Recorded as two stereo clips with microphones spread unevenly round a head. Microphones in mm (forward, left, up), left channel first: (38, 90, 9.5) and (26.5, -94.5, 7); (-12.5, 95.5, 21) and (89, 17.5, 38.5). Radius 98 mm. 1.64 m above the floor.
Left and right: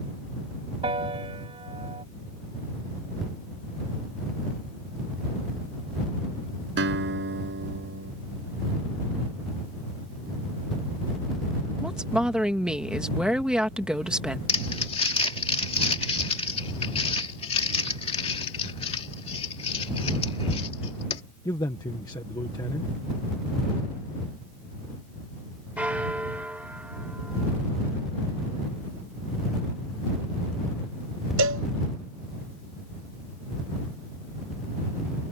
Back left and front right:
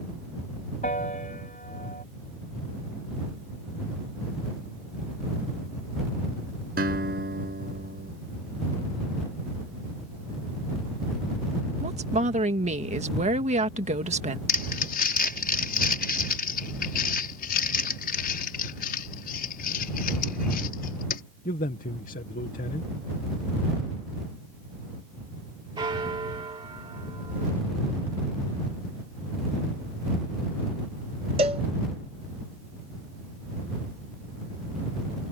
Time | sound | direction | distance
0.8 | a piano | 160° right | ?
6.8 | a guitar | 70° right | ?
11.8 | a woman speaking | 10° right | ?
14.5 | crumpling | 150° left | ?
21.4 | a man speaking | 160° left | ?
25.8 | a bell | 15° right | ?
31.4 | a cowbell | 95° right | ?